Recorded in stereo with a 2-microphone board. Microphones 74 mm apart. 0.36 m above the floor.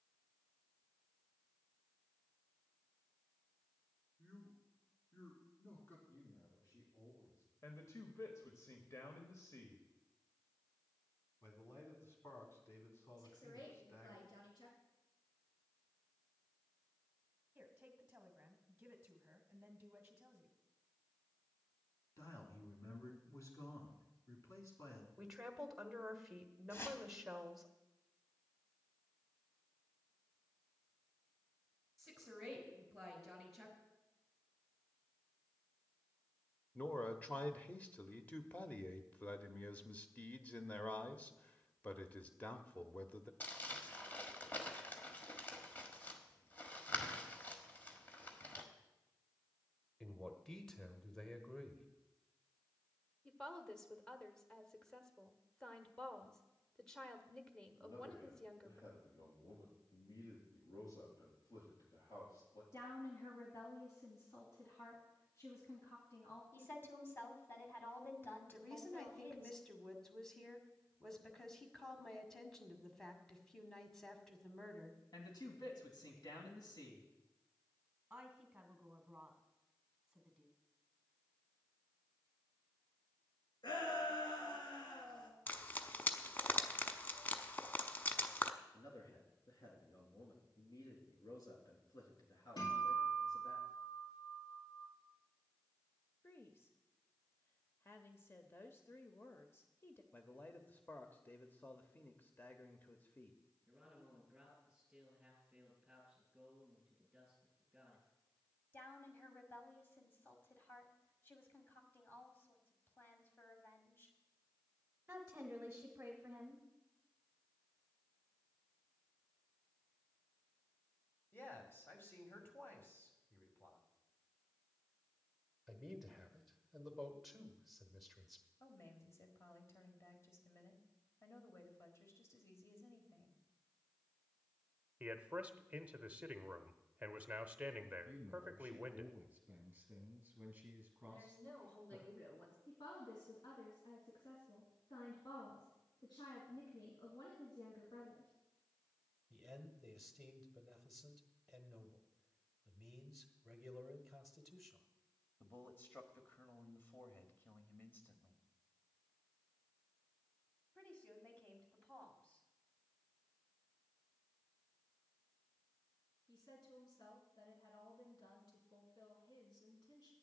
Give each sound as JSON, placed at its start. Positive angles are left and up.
{"t": 4.2, "sound": "a man speaking", "side_deg": 25, "distance_m": 5.0}
{"t": 6.1, "sound": "a man speaking", "side_deg": 60, "distance_m": 9.0}
{"t": 7.6, "sound": "a man speaking", "side_deg": 40, "distance_m": 1.4}
{"t": 11.4, "sound": "a man speaking", "side_deg": 35, "distance_m": 3.0}
{"t": 13.2, "sound": "a woman speaking", "side_deg": 70, "distance_m": 5.5}
{"t": 17.6, "sound": "a woman speaking", "side_deg": -10, "distance_m": 2.0}
{"t": 22.2, "sound": "a man speaking", "side_deg": 45, "distance_m": 3.5}
{"t": 25.2, "sound": "a woman speaking", "side_deg": -5, "distance_m": 1.4}
{"t": 26.7, "sound": "a whoosh", "side_deg": 35, "distance_m": 1.1}
{"t": 32.0, "sound": "a woman speaking", "side_deg": 0, "distance_m": 5.0}
{"t": 36.8, "sound": "a man speaking", "side_deg": 20, "distance_m": 1.0}
{"t": 43.4, "sound": "crumpling", "side_deg": 25, "distance_m": 1.4}
{"t": 50.0, "sound": "a man speaking", "side_deg": 10, "distance_m": 1.4}
{"t": 53.2, "sound": "a woman speaking", "side_deg": 10, "distance_m": 1.3}
{"t": 57.8, "sound": "a man speaking", "side_deg": 65, "distance_m": 8.5}
{"t": 62.7, "sound": "a woman speaking", "side_deg": 40, "distance_m": 2.5}
{"t": 66.5, "sound": "a woman speaking", "side_deg": 30, "distance_m": 2.5}
{"t": 68.5, "sound": "a woman speaking", "side_deg": 5, "distance_m": 2.0}
{"t": 75.1, "sound": "a man speaking", "side_deg": 65, "distance_m": 3.0}
{"t": 78.1, "sound": "a woman speaking", "side_deg": -10, "distance_m": 2.5}
{"t": 83.6, "sound": "a shout", "side_deg": 75, "distance_m": 4.0}
{"t": 85.5, "sound": "frying", "side_deg": 25, "distance_m": 0.8}
{"t": 88.7, "sound": "a man speaking", "side_deg": 50, "distance_m": 4.0}
{"t": 92.6, "sound": "a guitar", "side_deg": 70, "distance_m": 6.0}
{"t": 96.2, "sound": "a woman speaking", "side_deg": 30, "distance_m": 1.0}
{"t": 100.1, "sound": "a man speaking", "side_deg": 25, "distance_m": 1.0}
{"t": 103.7, "sound": "a man speaking", "side_deg": -5, "distance_m": 8.0}
{"t": 108.7, "sound": "a woman speaking", "side_deg": 30, "distance_m": 2.0}
{"t": 115.1, "sound": "a woman speaking", "side_deg": -25, "distance_m": 1.2}
{"t": 121.3, "sound": "a man speaking", "side_deg": 30, "distance_m": 2.5}
{"t": 125.7, "sound": "a man speaking", "side_deg": 0, "distance_m": 1.6}
{"t": 128.6, "sound": "a woman speaking", "side_deg": 35, "distance_m": 1.9}
{"t": 135.0, "sound": "a man speaking", "side_deg": -20, "distance_m": 0.8}
{"t": 138.1, "sound": "a man speaking", "side_deg": -20, "distance_m": 2.5}
{"t": 141.1, "sound": "a woman speaking", "side_deg": 25, "distance_m": 5.0}
{"t": 142.7, "sound": "a woman speaking", "side_deg": 70, "distance_m": 3.5}
{"t": 149.3, "sound": "a man speaking", "side_deg": -5, "distance_m": 1.4}
{"t": 155.4, "sound": "a man speaking", "side_deg": 25, "distance_m": 1.5}
{"t": 160.8, "sound": "a woman speaking", "side_deg": 20, "distance_m": 2.5}
{"t": 166.3, "sound": "a woman speaking", "side_deg": 70, "distance_m": 5.0}